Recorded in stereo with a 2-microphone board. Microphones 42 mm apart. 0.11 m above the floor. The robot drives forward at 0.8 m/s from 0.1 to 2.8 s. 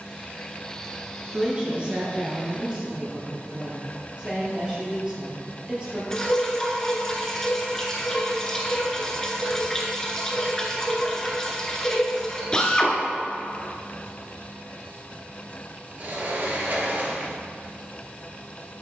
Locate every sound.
1.3 s a woman speaking: 30° right (ahead or behind), 1.4 m; by 6.0 s 20° right (ahead or behind), 1.9 m
6.1 s dripping: 15° left (ahead or behind), 1.0 m
12.5 s a drill: 20° left (ahead or behind), 1.3 m
16.0 s a sliding door: 45° right (ahead or behind), 1.2 m